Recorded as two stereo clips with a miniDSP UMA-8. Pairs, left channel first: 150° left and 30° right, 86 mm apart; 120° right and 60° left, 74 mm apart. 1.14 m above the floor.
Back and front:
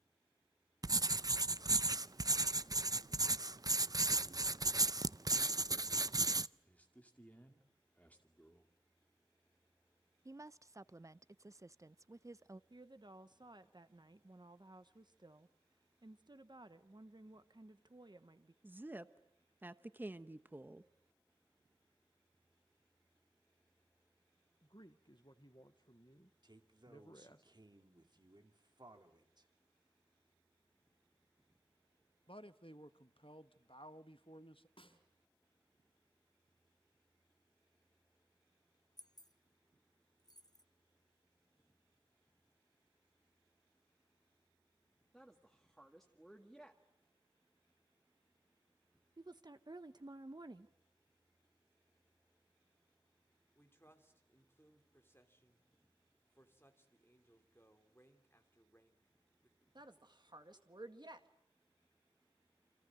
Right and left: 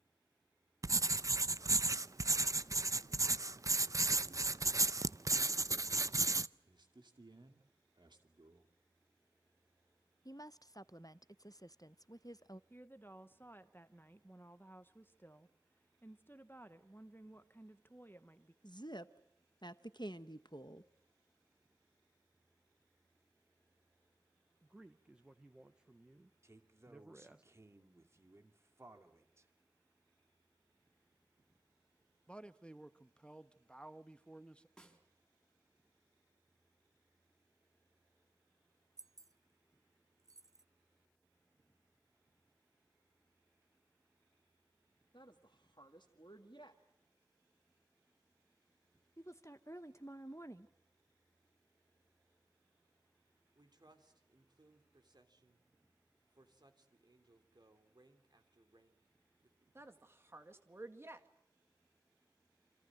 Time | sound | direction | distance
0.8 | writing | 15° left | 0.5 m
6.7 | a man speaking | 75° left | 2.5 m
10.2 | a woman speaking | 85° right | 0.5 m
12.7 | a woman speaking | 60° right | 1.0 m
18.6 | a woman speaking | 100° right | 0.8 m
24.6 | a man speaking | 135° left | 1.2 m
26.4 | a man speaking | 5° left | 2.5 m
32.3 | a man speaking | 165° left | 1.1 m
34.8 | a snare drum | 155° left | 4 m
39.0 | keys jangling | 105° left | 0.6 m
45.1 | a woman speaking | 125° right | 1.8 m
49.2 | a woman speaking | 70° right | 0.8 m
53.5 | a man speaking | 85° left | 3.5 m
59.8 | a woman speaking | 5° left | 2 m